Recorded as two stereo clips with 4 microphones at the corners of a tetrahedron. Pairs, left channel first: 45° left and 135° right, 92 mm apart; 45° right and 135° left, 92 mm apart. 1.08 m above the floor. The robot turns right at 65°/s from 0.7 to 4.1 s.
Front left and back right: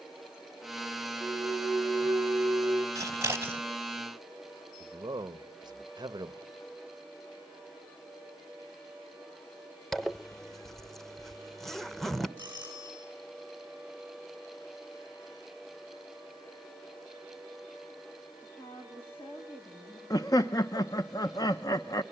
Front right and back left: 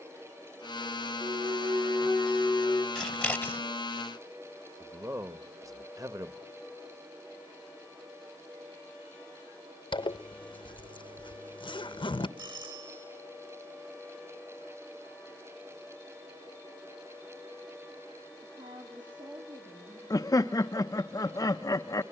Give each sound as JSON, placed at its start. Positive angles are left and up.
{"t": 1.2, "sound": "a flute", "azimuth_deg": 170, "distance_m": 2.5}
{"t": 3.0, "sound": "scissors", "azimuth_deg": -125, "distance_m": 1.1}
{"t": 4.8, "sound": "a man speaking", "azimuth_deg": -175, "distance_m": 1.0}
{"t": 9.9, "sound": "a zipper", "azimuth_deg": -40, "distance_m": 0.7}
{"t": 12.4, "sound": "a doorbell", "azimuth_deg": 155, "distance_m": 5.0}
{"t": 18.4, "sound": "a woman speaking", "azimuth_deg": 105, "distance_m": 2.0}
{"t": 20.1, "sound": "laughter", "azimuth_deg": 0, "distance_m": 0.6}